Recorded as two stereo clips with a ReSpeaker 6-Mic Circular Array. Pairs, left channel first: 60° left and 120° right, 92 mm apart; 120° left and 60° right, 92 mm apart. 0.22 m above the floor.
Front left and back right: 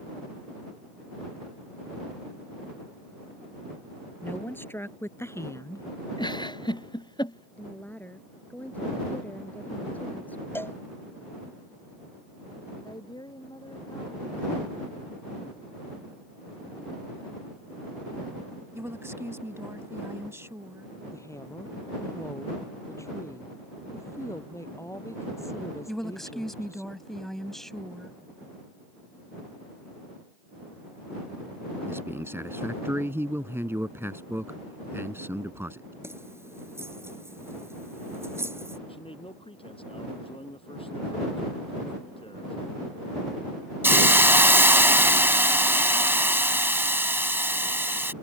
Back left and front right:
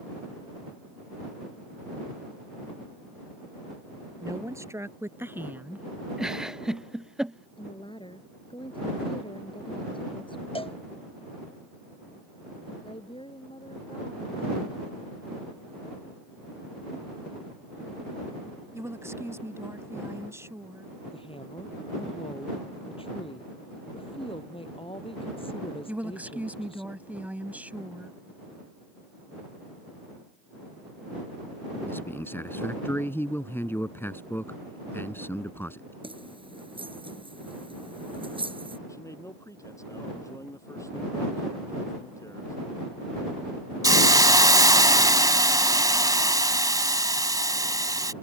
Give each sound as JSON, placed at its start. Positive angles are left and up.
{"t": 4.2, "sound": "a woman speaking", "azimuth_deg": -5}
{"t": 6.2, "sound": "a giggle", "azimuth_deg": 25}
{"t": 7.6, "sound": "a woman speaking", "azimuth_deg": 135}
{"t": 10.6, "sound": "a cowbell", "azimuth_deg": 130}
{"t": 12.8, "sound": "a woman speaking", "azimuth_deg": 100}
{"t": 18.7, "sound": "a woman speaking", "azimuth_deg": -85}
{"t": 21.1, "sound": "a woman speaking", "azimuth_deg": 120}
{"t": 25.9, "sound": "a woman speaking", "azimuth_deg": -20}
{"t": 31.9, "sound": "a man speaking", "azimuth_deg": 180}
{"t": 36.0, "sound": "keys jangling", "azimuth_deg": -60}
{"t": 38.9, "sound": "a man speaking", "azimuth_deg": 65}
{"t": 43.8, "sound": "a hiss", "azimuth_deg": -65}